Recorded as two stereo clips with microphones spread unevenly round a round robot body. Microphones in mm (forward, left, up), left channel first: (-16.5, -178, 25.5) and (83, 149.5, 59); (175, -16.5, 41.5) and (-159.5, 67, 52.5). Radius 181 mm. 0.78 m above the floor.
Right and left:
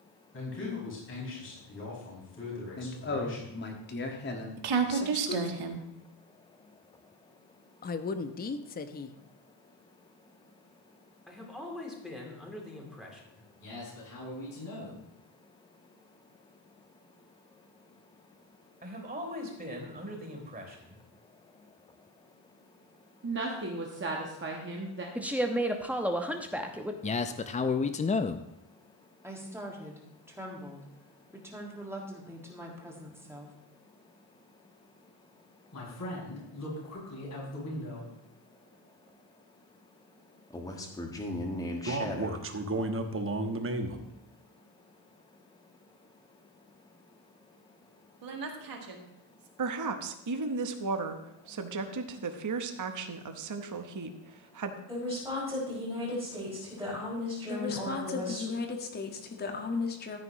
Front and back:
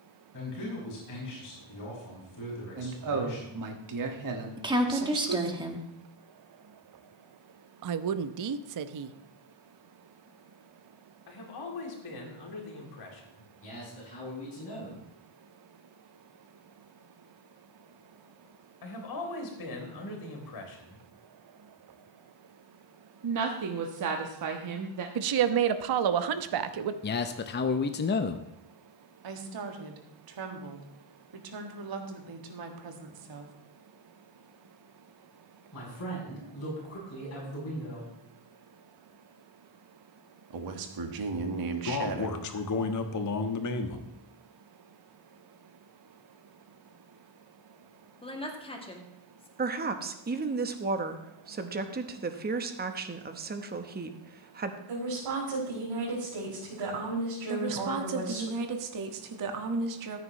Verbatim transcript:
And oh, my dear Helen. The Count understood him. I would indeed, said he. I have always been under the impression. Yes, but how are we to know? I have always been under the impression. Nothing would satisfy him that... Could she have made Apollo a hunchback? It would... Yes, but how are we to know? I started, trembled, returned reluctantly to my present self. My friend looked quickly out of the window. A West Virginian named Shannon. Works were going up along the mainland. Well, I must catch him. Perhaps even this water, subjected to the fierce action of central heat, had the response of the United States to the ominous German the response of the United States to the ominous German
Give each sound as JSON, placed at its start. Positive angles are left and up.
{"t": 0.3, "sound": "a man speaking", "azimuth_deg": -55, "distance_m": 5.0}
{"t": 2.8, "sound": "a man speaking", "azimuth_deg": -165, "distance_m": 1.6}
{"t": 4.6, "sound": "a woman speaking", "azimuth_deg": 90, "distance_m": 1.4}
{"t": 7.8, "sound": "a woman speaking", "azimuth_deg": -165, "distance_m": 0.7}
{"t": 11.3, "sound": "a man speaking", "azimuth_deg": -15, "distance_m": 2.5}
{"t": 13.6, "sound": "a man speaking", "azimuth_deg": -85, "distance_m": 6.5}
{"t": 18.8, "sound": "a man speaking", "azimuth_deg": 10, "distance_m": 3.5}
{"t": 23.2, "sound": "a woman speaking", "azimuth_deg": 130, "distance_m": 1.1}
{"t": 25.1, "sound": "a woman speaking", "azimuth_deg": 160, "distance_m": 0.9}
{"t": 27.0, "sound": "a man speaking", "azimuth_deg": -55, "distance_m": 0.5}
{"t": 29.2, "sound": "a woman speaking", "azimuth_deg": 160, "distance_m": 1.8}
{"t": 35.7, "sound": "a man speaking", "azimuth_deg": -65, "distance_m": 7.0}
{"t": 40.5, "sound": "a man speaking", "azimuth_deg": 175, "distance_m": 1.5}
{"t": 41.9, "sound": "a man speaking", "azimuth_deg": 20, "distance_m": 1.3}
{"t": 48.2, "sound": "a woman speaking", "azimuth_deg": 60, "distance_m": 2.0}
{"t": 49.6, "sound": "a woman speaking", "azimuth_deg": 105, "distance_m": 1.0}
{"t": 54.9, "sound": "a woman speaking", "azimuth_deg": 155, "distance_m": 5.5}
{"t": 57.5, "sound": "a woman speaking", "azimuth_deg": -165, "distance_m": 1.5}